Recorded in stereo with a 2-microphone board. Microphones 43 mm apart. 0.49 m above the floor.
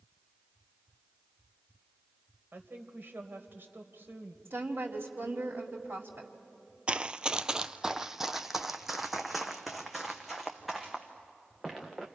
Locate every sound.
2.5 s a woman speaking: 60° right (ahead or behind), 2 m
4.5 s a woman speaking: 65° right (ahead or behind), 2 m
6.9 s running footsteps: 25° right (ahead or behind), 0.5 m; by 12.1 s centre (ahead or behind), 3 m